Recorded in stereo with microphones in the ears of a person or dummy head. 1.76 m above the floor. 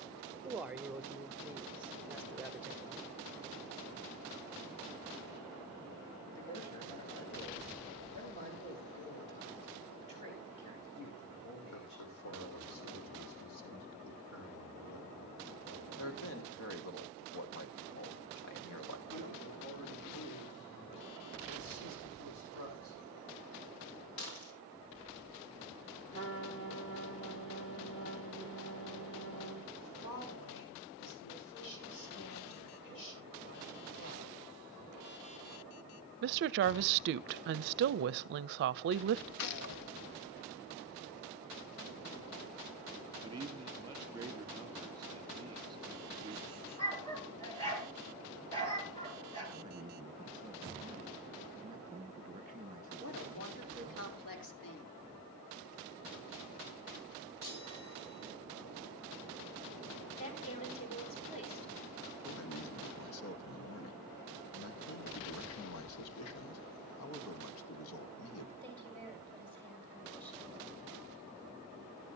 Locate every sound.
0.4 s a man speaking: 5° right (ahead or behind), 1.0 m
6.3 s a man speaking: 30° left (ahead or behind), 4.5 m
11.7 s a man speaking: 65° left (ahead or behind), 4 m
16.0 s a man speaking: 60° left (ahead or behind), 1.9 m
19.1 s a man speaking: 60° left (ahead or behind), 7.5 m
24.2 s dishes clattering: 80° left, 4.5 m
26.1 s a trumpet: 20° left (ahead or behind), 1.3 m
29.8 s a woman speaking: 70° left (ahead or behind), 7.5 m
36.2 s a woman speaking: 60° right (ahead or behind), 0.5 m
39.4 s a gunshot: 50° left (ahead or behind), 0.7 m
43.2 s a man speaking: 20° right (ahead or behind), 1.4 m
46.8 s a dog barking: 20° left (ahead or behind), 9 m
49.5 s a man speaking: 20° right (ahead or behind), 1.5 m
53.0 s a woman speaking: 70° left (ahead or behind), 3.5 m
57.4 s a chime: 65° left (ahead or behind), 4 m
60.1 s a woman speaking: 40° left (ahead or behind), 5.5 m
62.2 s a man speaking: 75° left (ahead or behind), 1.4 m
68.6 s a woman speaking: 15° left (ahead or behind), 6 m